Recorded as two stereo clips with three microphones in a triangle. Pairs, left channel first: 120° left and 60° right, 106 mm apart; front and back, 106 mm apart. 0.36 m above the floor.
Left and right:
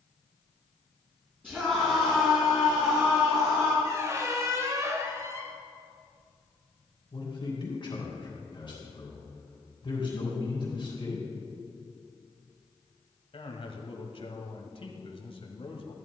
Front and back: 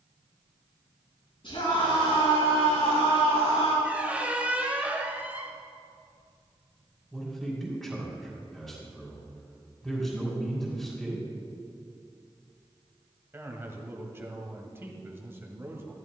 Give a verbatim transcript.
"What if they do charge?" asked the girl. "There is no means of escape." Karen has a little general antique business in Roseland.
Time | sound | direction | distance
1.4 | a scream | 15° left | 4.5 m
3.8 | a squeak | 110° right | 1.1 m
7.1 | a man speaking | 85° left | 3 m
13.3 | a man speaking | 115° left | 1.6 m